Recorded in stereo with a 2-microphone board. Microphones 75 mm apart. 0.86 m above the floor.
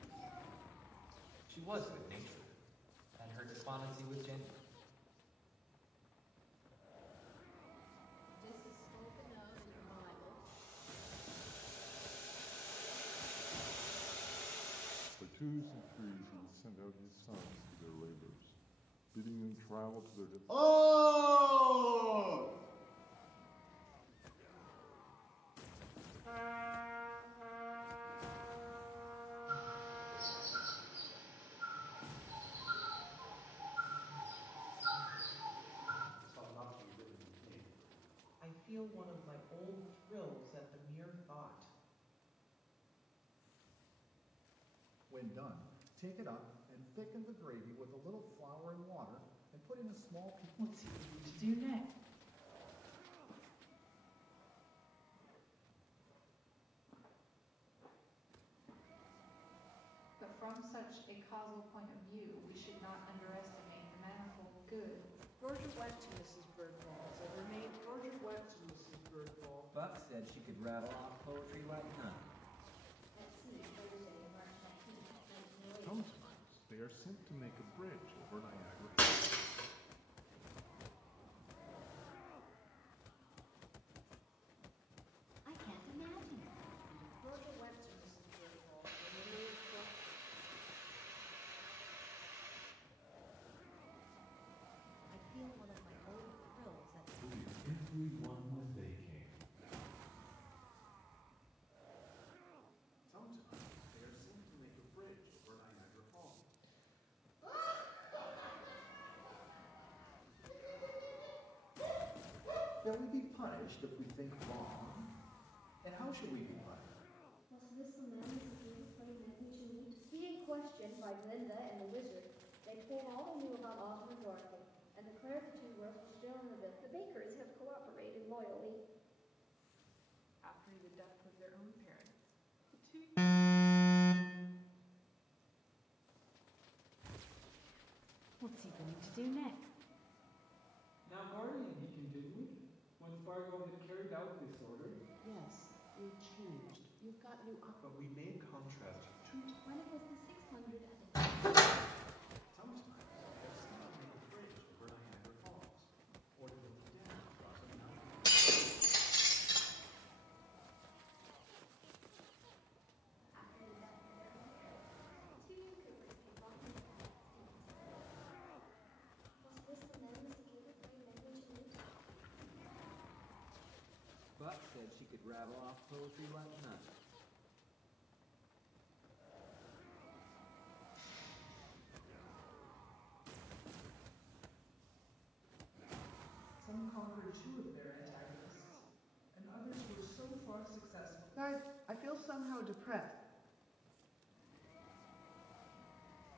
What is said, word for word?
She was good-natured, and her despondency was genuine. This is spoken of in your Bible. For two centuries he sent out his sons to their labors, bidding them travel to their different... Oh! I feel one of my old thrills at the mere thought. When done, take it up and thicken the gravy with a little flour and water and put in a small piece. What's he going to do next? But from such a causal point of view, we should not underestimate the manifold good. Roger went to Missus Birdball's and her name. Roger went to Missus Birdball. Buck said she could rattle off poetry like none. At sea, Thursday, March nineteenth, nineteen oh eight. Sometimes they are sent to make a bridge over Niagara Falls. I can't imagine it. Roger went to Missus Birdball and her name. I feel one of my old thrills at the everyone when they came. Sometimes they are sent to make a bridge over Niagara Falls. Shall we be punished if we think wrong? And how should we be punished? Was this the man whose dreams putting Nedney to meet? Being questioned by Glinda and the wizard, they told all they knew about Ozma and Dorothy, and declared the two girls were still in the village. The Bakers have cooperated loyally. After the death of their own parents, the two... What's he going to do next? Now hardly, he continued. Once Fargo had carried out this order. Yes, you've changed. You've got new... But we made contrast to... When it was the six hundred at the... Sometimes they are sent to make a bridge over Niagara Falls, or to build a dam across a mountain. After the death of their own parents, two young Coopers came walking into the Stevens. Was this the man Mister Cooper prayed Nedney to meet? Buck said she could rattle off poetry like none. Some conquered two of their antagonists, and others were so far successful. Guys, I feel somehow depressed.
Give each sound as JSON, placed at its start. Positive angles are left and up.
{"t": 0.1, "sound": "a cat meowing", "side_deg": 0, "distance_m": 5.0}
{"t": 1.5, "sound": "a man speaking", "side_deg": -25, "distance_m": 1.8}
{"t": 8.4, "sound": "a woman speaking", "side_deg": 40, "distance_m": 1.1}
{"t": 10.4, "sound": "boiling", "side_deg": 30, "distance_m": 0.8}
{"t": 15.2, "sound": "a man speaking", "side_deg": 35, "distance_m": 0.5}
{"t": 20.5, "sound": "a shout", "side_deg": 5, "distance_m": 0.9}
{"t": 26.2, "sound": "a trumpet", "side_deg": 10, "distance_m": 1.6}
{"t": 29.5, "sound": "a bird", "side_deg": -30, "distance_m": 1.1}
{"t": 36.2, "sound": "a man speaking", "side_deg": 80, "distance_m": 4.0}
{"t": 38.4, "sound": "a woman speaking", "side_deg": 15, "distance_m": 4.0}
{"t": 45.1, "sound": "a man speaking", "side_deg": -45, "distance_m": 0.9}
{"t": 50.6, "sound": "a woman speaking", "side_deg": 0, "distance_m": 1.8}
{"t": 53.3, "sound": "footsteps", "side_deg": 65, "distance_m": 3.0}
{"t": 60.2, "sound": "a woman speaking", "side_deg": 65, "distance_m": 2.5}
{"t": 65.4, "sound": "a woman speaking", "side_deg": -5, "distance_m": 0.9}
{"t": 67.8, "sound": "a woman speaking", "side_deg": 30, "distance_m": 2.5}
{"t": 69.7, "sound": "a man speaking", "side_deg": -45, "distance_m": 0.9}
{"t": 73.1, "sound": "a woman speaking", "side_deg": 65, "distance_m": 4.0}
{"t": 75.8, "sound": "a man speaking", "side_deg": 25, "distance_m": 0.5}
{"t": 79.0, "sound": "breaking glass", "side_deg": 25, "distance_m": 1.1}
{"t": 85.5, "sound": "a woman speaking", "side_deg": 20, "distance_m": 1.4}
{"t": 87.2, "sound": "a woman speaking", "side_deg": 50, "distance_m": 1.5}
{"t": 88.8, "sound": "a hiss", "side_deg": -35, "distance_m": 0.9}
{"t": 95.1, "sound": "a woman speaking", "side_deg": -10, "distance_m": 0.7}
{"t": 97.2, "sound": "a man speaking", "side_deg": -5, "distance_m": 3.5}
{"t": 103.1, "sound": "a man speaking", "side_deg": 70, "distance_m": 3.0}
{"t": 106.6, "sound": "laughter", "side_deg": 75, "distance_m": 4.0}
{"t": 112.8, "sound": "a man speaking", "side_deg": 60, "distance_m": 1.8}
{"t": 117.5, "sound": "a woman speaking", "side_deg": 70, "distance_m": 2.5}
{"t": 120.1, "sound": "a woman speaking", "side_deg": 60, "distance_m": 2.5}
{"t": 126.8, "sound": "a woman speaking", "side_deg": 20, "distance_m": 2.0}
{"t": 130.4, "sound": "a woman speaking", "side_deg": 20, "distance_m": 1.1}
{"t": 133.2, "sound": "an alarm", "side_deg": 30, "distance_m": 0.6}
{"t": 138.4, "sound": "a woman speaking", "side_deg": 15, "distance_m": 0.8}
{"t": 141.1, "sound": "a man speaking", "side_deg": 45, "distance_m": 1.9}
{"t": 145.2, "sound": "a woman speaking", "side_deg": -15, "distance_m": 0.9}
{"t": 147.8, "sound": "a man speaking", "side_deg": 30, "distance_m": 1.9}
{"t": 149.7, "sound": "a woman speaking", "side_deg": 30, "distance_m": 1.9}
{"t": 151.2, "sound": "a dog barking", "side_deg": 55, "distance_m": 0.8}
{"t": 152.5, "sound": "a man speaking", "side_deg": 65, "distance_m": 2.5}
{"t": 158.2, "sound": "breaking glass", "side_deg": 65, "distance_m": 1.6}
{"t": 163.3, "sound": "a woman speaking", "side_deg": 35, "distance_m": 4.0}
{"t": 169.4, "sound": "a woman speaking", "side_deg": 80, "distance_m": 3.0}
{"t": 174.4, "sound": "a man speaking", "side_deg": -55, "distance_m": 0.5}
{"t": 180.9, "sound": "crushing", "side_deg": 50, "distance_m": 2.0}
{"t": 186.6, "sound": "a woman speaking", "side_deg": 75, "distance_m": 5.0}
{"t": 191.4, "sound": "a woman speaking", "side_deg": -15, "distance_m": 0.8}